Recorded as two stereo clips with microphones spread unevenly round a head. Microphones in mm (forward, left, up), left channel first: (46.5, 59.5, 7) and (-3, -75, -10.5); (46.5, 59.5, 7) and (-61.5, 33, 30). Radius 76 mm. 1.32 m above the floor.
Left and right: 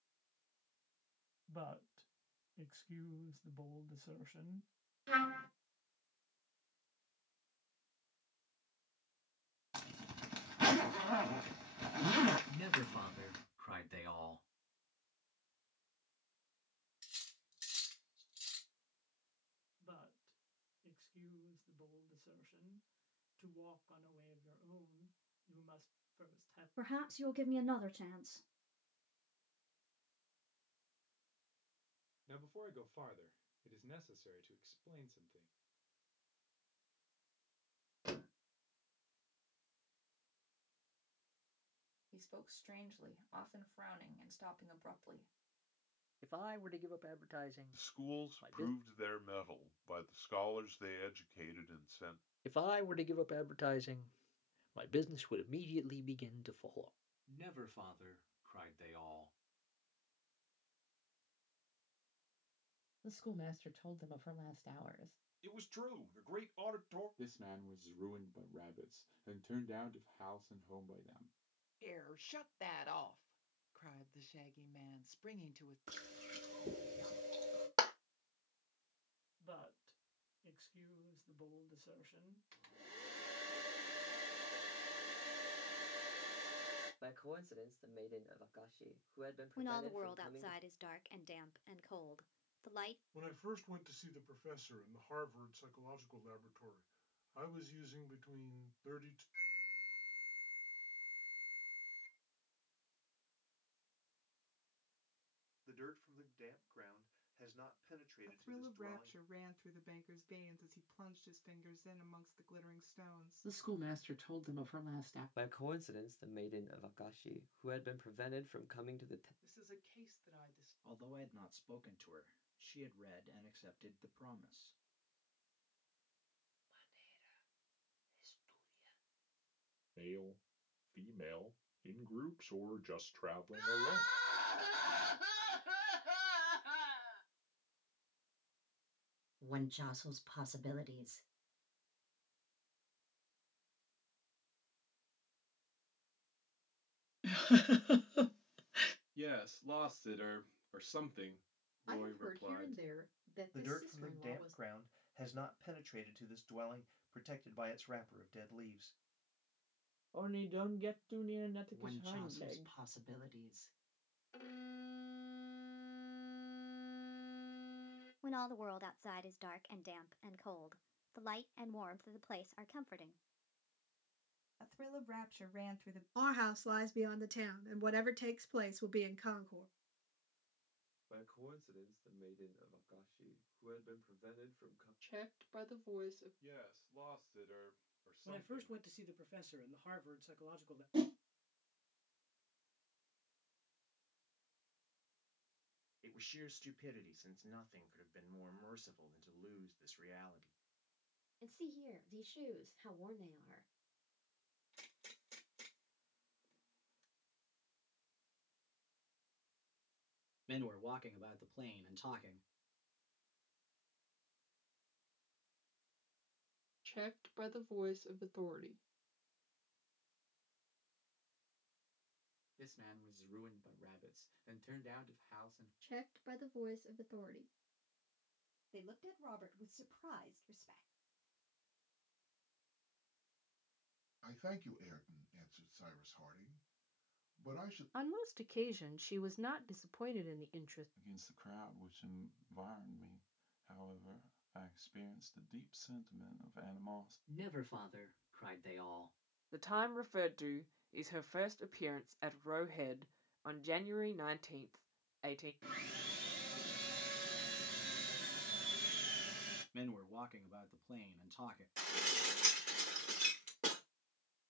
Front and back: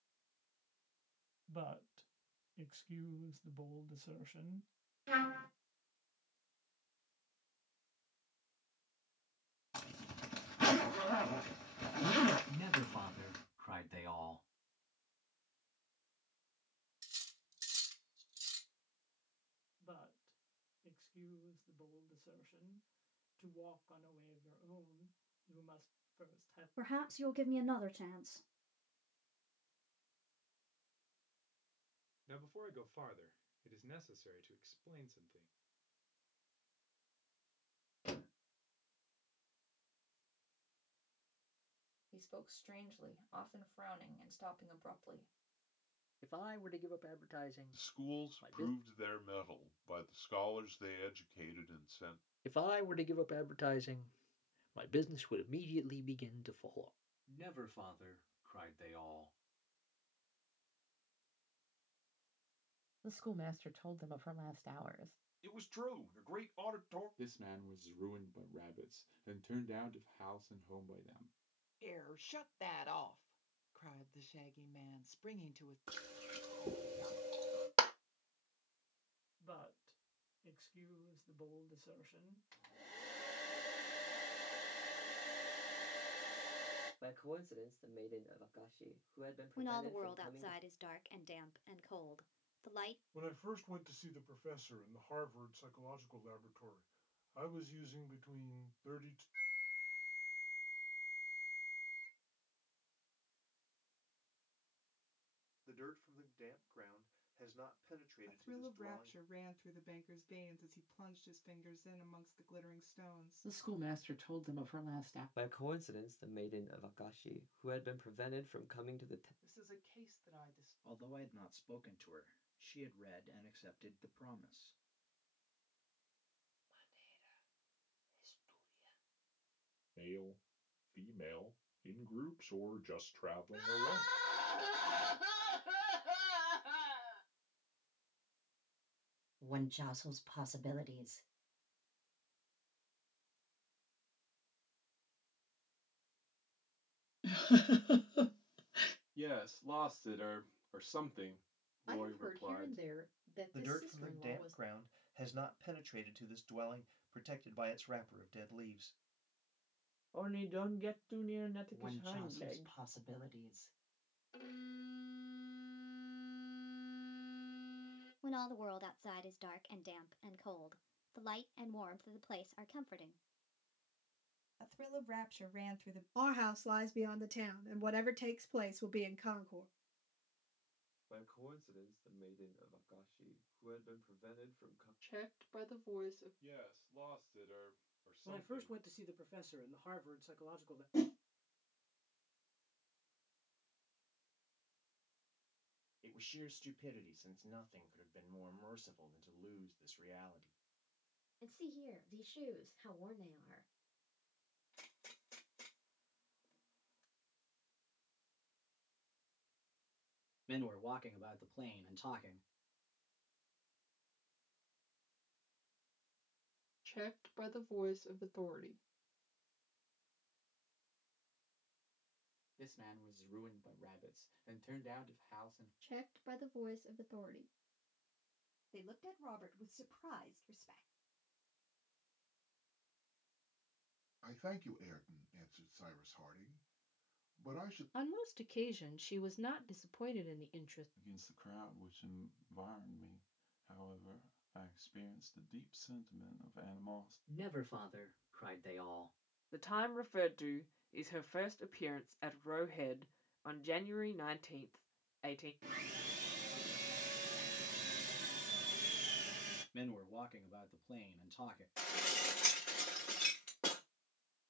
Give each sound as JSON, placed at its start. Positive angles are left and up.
{"t": 1.5, "sound": "a woman speaking", "azimuth_deg": 175, "distance_m": 1.1}
{"t": 5.1, "sound": "a trumpet", "azimuth_deg": -130, "distance_m": 0.9}
{"t": 9.7, "sound": "a zipper", "azimuth_deg": -50, "distance_m": 1.8}
{"t": 12.5, "sound": "a man speaking", "azimuth_deg": -85, "distance_m": 3.0}
{"t": 17.0, "sound": "cutlery clinking", "azimuth_deg": 160, "distance_m": 0.8}
{"t": 19.8, "sound": "a woman speaking", "azimuth_deg": -75, "distance_m": 1.9}
{"t": 26.8, "sound": "a woman speaking", "azimuth_deg": -140, "distance_m": 0.6}
{"t": 32.3, "sound": "a man speaking", "azimuth_deg": -155, "distance_m": 0.9}
{"t": 38.0, "sound": "a door slam", "azimuth_deg": -45, "distance_m": 1.0}
{"t": 42.1, "sound": "a woman speaking", "azimuth_deg": -75, "distance_m": 2.5}
{"t": 46.2, "sound": "a man speaking", "azimuth_deg": -45, "distance_m": 0.5}
{"t": 47.7, "sound": "a man speaking", "azimuth_deg": -5, "distance_m": 0.8}
{"t": 52.5, "sound": "a man speaking", "azimuth_deg": 25, "distance_m": 0.5}
{"t": 57.3, "sound": "a man speaking", "azimuth_deg": -75, "distance_m": 1.5}
{"t": 63.0, "sound": "a woman speaking", "azimuth_deg": 130, "distance_m": 0.6}
{"t": 65.4, "sound": "a man speaking", "azimuth_deg": -70, "distance_m": 1.2}
{"t": 67.2, "sound": "a man speaking", "azimuth_deg": -165, "distance_m": 0.8}
{"t": 71.8, "sound": "a woman speaking", "azimuth_deg": 40, "distance_m": 0.7}
{"t": 75.9, "sound": "chewing", "azimuth_deg": -150, "distance_m": 1.0}
{"t": 77.8, "sound": "a clap", "azimuth_deg": 180, "distance_m": 0.8}
{"t": 79.4, "sound": "a woman speaking", "azimuth_deg": -60, "distance_m": 2.5}
{"t": 82.5, "sound": "a hair dryer", "azimuth_deg": -65, "distance_m": 2.0}
{"t": 87.0, "sound": "a man speaking", "azimuth_deg": -90, "distance_m": 2.5}
{"t": 89.6, "sound": "a woman speaking", "azimuth_deg": 35, "distance_m": 0.5}
{"t": 93.1, "sound": "a man speaking", "azimuth_deg": -90, "distance_m": 2.5}
{"t": 99.3, "sound": "a flute", "azimuth_deg": -85, "distance_m": 2.5}
{"t": 105.7, "sound": "a man speaking", "azimuth_deg": -90, "distance_m": 1.5}
{"t": 108.3, "sound": "a woman speaking", "azimuth_deg": -50, "distance_m": 1.7}
{"t": 113.4, "sound": "a woman speaking", "azimuth_deg": -105, "distance_m": 1.8}
{"t": 115.4, "sound": "a man speaking", "azimuth_deg": 35, "distance_m": 0.7}
{"t": 119.4, "sound": "a woman speaking", "azimuth_deg": -85, "distance_m": 2.5}
{"t": 120.8, "sound": "a man speaking", "azimuth_deg": -55, "distance_m": 2.0}
{"t": 126.7, "sound": "whispering", "azimuth_deg": -95, "distance_m": 1.7}
{"t": 130.0, "sound": "a man speaking", "azimuth_deg": -45, "distance_m": 1.1}
{"t": 133.5, "sound": "crying", "azimuth_deg": -90, "distance_m": 1.5}
{"t": 139.4, "sound": "a woman speaking", "azimuth_deg": -125, "distance_m": 1.1}
{"t": 147.2, "sound": "a giggle", "azimuth_deg": 5, "distance_m": 0.6}
{"t": 149.2, "sound": "a man speaking", "azimuth_deg": -95, "distance_m": 1.1}
{"t": 151.9, "sound": "a woman speaking", "azimuth_deg": -125, "distance_m": 1.0}
{"t": 153.5, "sound": "a man speaking", "azimuth_deg": 170, "distance_m": 0.9}
{"t": 160.1, "sound": "a woman speaking", "azimuth_deg": -70, "distance_m": 0.5}
{"t": 161.7, "sound": "a woman speaking", "azimuth_deg": -85, "distance_m": 2.5}
{"t": 164.3, "sound": "a violin", "azimuth_deg": -5, "distance_m": 0.7}
{"t": 168.2, "sound": "a woman speaking", "azimuth_deg": -5, "distance_m": 0.5}
{"t": 174.6, "sound": "a woman speaking", "azimuth_deg": 170, "distance_m": 1.1}
{"t": 176.2, "sound": "a woman speaking", "azimuth_deg": -120, "distance_m": 0.7}
{"t": 181.1, "sound": "a man speaking", "azimuth_deg": -70, "distance_m": 2.0}
{"t": 185.0, "sound": "a woman speaking", "azimuth_deg": -60, "distance_m": 1.7}
{"t": 186.4, "sound": "a man speaking", "azimuth_deg": -125, "distance_m": 1.2}
{"t": 188.2, "sound": "a man speaking", "azimuth_deg": -90, "distance_m": 1.2}
{"t": 190.9, "sound": "a whoosh", "azimuth_deg": -55, "distance_m": 0.7}
{"t": 196.0, "sound": "a man speaking", "azimuth_deg": -105, "distance_m": 1.2}
{"t": 201.4, "sound": "a woman speaking", "azimuth_deg": -65, "distance_m": 1.9}
{"t": 204.7, "sound": "a gunshot", "azimuth_deg": -70, "distance_m": 1.8}
{"t": 210.5, "sound": "a man speaking", "azimuth_deg": -65, "distance_m": 1.6}
{"t": 216.8, "sound": "a woman speaking", "azimuth_deg": -55, "distance_m": 1.1}
{"t": 222.6, "sound": "a man speaking", "azimuth_deg": -70, "distance_m": 2.0}
{"t": 225.8, "sound": "a woman speaking", "azimuth_deg": -130, "distance_m": 0.6}
{"t": 228.7, "sound": "a woman speaking", "azimuth_deg": -70, "distance_m": 1.0}
{"t": 234.2, "sound": "a man speaking", "azimuth_deg": -95, "distance_m": 1.9}
{"t": 237.9, "sound": "a woman speaking", "azimuth_deg": -35, "distance_m": 0.7}
{"t": 241.0, "sound": "a man speaking", "azimuth_deg": -45, "distance_m": 1.3}
{"t": 247.3, "sound": "a man speaking", "azimuth_deg": -85, "distance_m": 2.5}
{"t": 249.5, "sound": "a woman speaking", "azimuth_deg": -50, "distance_m": 0.6}
{"t": 255.6, "sound": "sawing", "azimuth_deg": -145, "distance_m": 0.8}
{"t": 259.7, "sound": "a man speaking", "azimuth_deg": -40, "distance_m": 1.4}
{"t": 261.8, "sound": "dishes clattering", "azimuth_deg": -70, "distance_m": 2.0}